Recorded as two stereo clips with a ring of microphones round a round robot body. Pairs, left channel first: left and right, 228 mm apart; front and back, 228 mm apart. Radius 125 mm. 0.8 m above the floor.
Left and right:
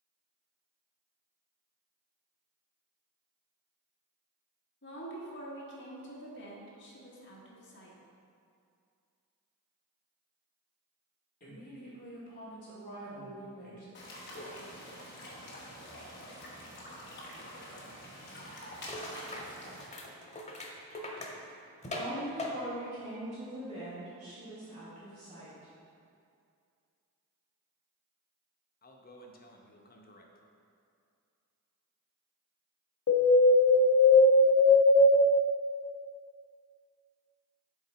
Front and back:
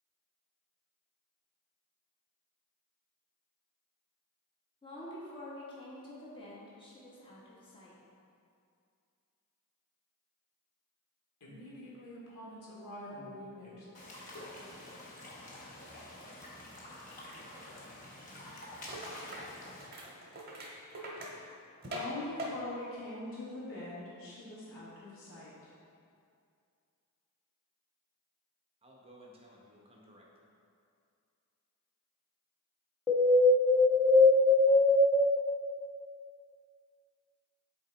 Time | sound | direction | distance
4.8 | a woman speaking | 65° left | 1.2 m
11.4 | a woman speaking | 30° left | 1.9 m
13.9 | a bird | 55° left | 0.9 m
18.9 | a rattle | 140° left | 0.7 m
21.9 | a woman speaking | 25° right | 2.0 m
28.8 | a man speaking | 120° left | 0.8 m
33.1 | an alarm | 85° left | 0.7 m